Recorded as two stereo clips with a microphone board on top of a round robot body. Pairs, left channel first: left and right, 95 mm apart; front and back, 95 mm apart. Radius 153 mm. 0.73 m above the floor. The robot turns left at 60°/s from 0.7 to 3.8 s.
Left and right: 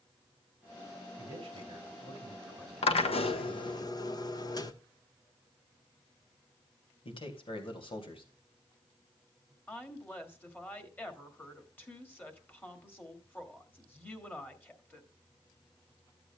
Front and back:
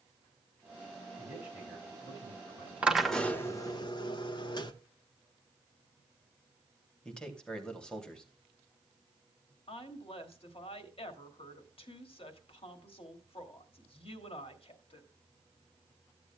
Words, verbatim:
He takes very little soldiers. I'm blessed if I ever heard of two such pompous old frauds as you and I, Captain.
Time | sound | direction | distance
1.2 | a man speaking | 90° right | 6 m
2.8 | a drill | 100° left | 1.1 m
7.0 | a man speaking | 80° left | 2.5 m
9.7 | a woman speaking | 20° left | 2 m